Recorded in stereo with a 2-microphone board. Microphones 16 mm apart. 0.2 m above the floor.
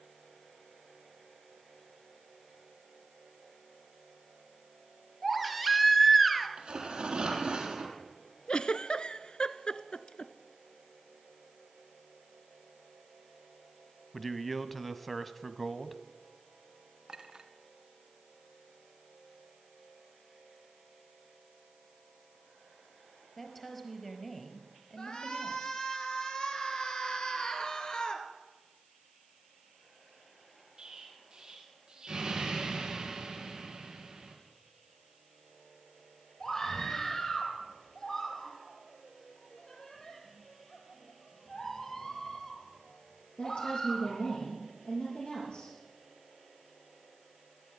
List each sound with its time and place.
5.2 s a baby crying: 5° left (ahead or behind), 2 m
6.6 s tearing paper: 55° right (ahead or behind), 4 m
8.5 s a giggle: 70° left (ahead or behind), 0.9 m
14.1 s a man speaking: 10° left (ahead or behind), 1.0 m
17.1 s a clink: 45° right (ahead or behind), 1.6 m
23.4 s a woman speaking: 10° left (ahead or behind), 4 m
25.0 s a shout: 50° left (ahead or behind), 3.5 m
30.8 s an explosion: 40° right (ahead or behind), 5 m
36.4 s a scream: 25° left (ahead or behind), 7.5 m
43.4 s a woman speaking: 65° left (ahead or behind), 8.5 m